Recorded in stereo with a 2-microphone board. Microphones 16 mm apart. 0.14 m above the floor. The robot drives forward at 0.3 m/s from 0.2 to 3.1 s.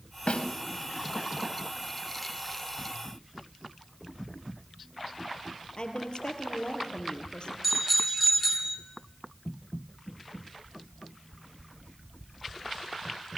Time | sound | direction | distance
0.3 | a snare drum | 80° left | 3.5 m
5.8 | a woman speaking | 55° left (ahead or behind) | 4 m
7.6 | a bicycle bell | 5° right (ahead or behind) | 3.5 m